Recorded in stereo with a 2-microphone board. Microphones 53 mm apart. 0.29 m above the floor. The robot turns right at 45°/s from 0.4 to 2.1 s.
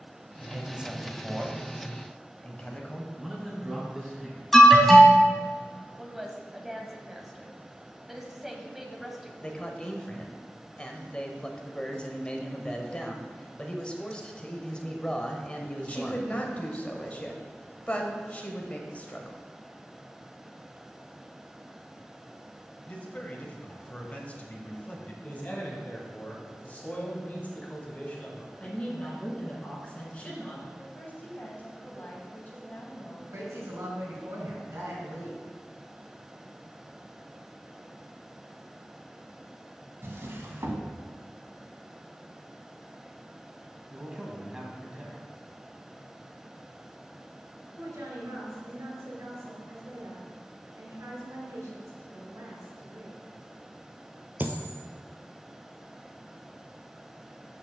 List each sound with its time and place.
0.5 s a man speaking: 30° right (ahead or behind), 1.3 m; by 3.1 s 20° left (ahead or behind), 1.3 m
3.2 s a man speaking: 5° right (ahead or behind), 3 m
4.5 s an alarm: 5° left (ahead or behind), 1.9 m
6.0 s a woman speaking: 5° right (ahead or behind), 1.3 m
9.4 s a man speaking: 20° left (ahead or behind), 0.9 m
15.9 s a woman speaking: 30° left (ahead or behind), 1.1 m
22.9 s a man speaking: 30° left (ahead or behind), 1.2 m
25.2 s a man speaking: 30° left (ahead or behind), 2 m
28.6 s a woman speaking: 25° left (ahead or behind), 3 m
30.8 s a woman speaking: 35° left (ahead or behind), 2 m
33.3 s a woman speaking: 65° right (ahead or behind), 3.5 m
40.0 s a drawer: 55° right (ahead or behind), 1.3 m
43.9 s a man speaking: 20° right (ahead or behind), 1.8 m
47.8 s a woman speaking: 75° right (ahead or behind), 3.5 m
54.4 s a dropped coin: 40° right (ahead or behind), 0.9 m